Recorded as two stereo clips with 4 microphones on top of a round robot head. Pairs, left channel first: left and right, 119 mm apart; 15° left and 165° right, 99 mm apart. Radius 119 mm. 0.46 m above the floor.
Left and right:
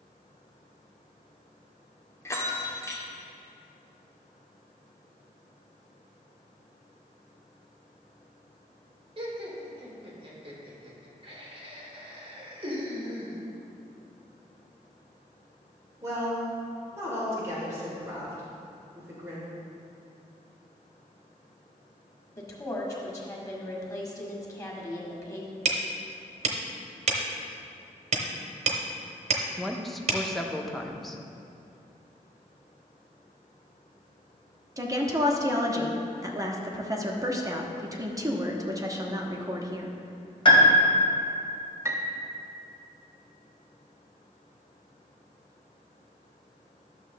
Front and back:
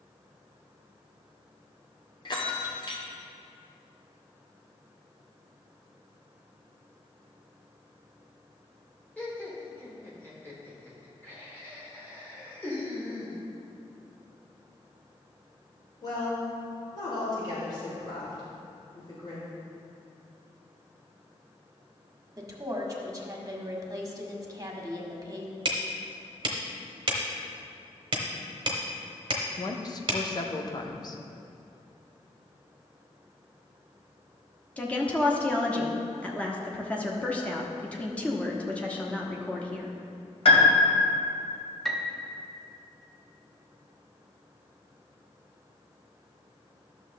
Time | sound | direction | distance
2.2 | a bell | 30° left | 1.5 m
9.2 | laughter | 55° right | 2.5 m
16.0 | a woman speaking | 25° right | 2.5 m
22.4 | a woman speaking | 145° left | 1.7 m
25.6 | hammering | 120° right | 0.8 m
29.6 | a woman speaking | straight ahead | 0.9 m
34.8 | a woman speaking | 50° right | 1.2 m
40.5 | a piano | 40° left | 1.4 m
41.9 | a piano | 75° right | 0.9 m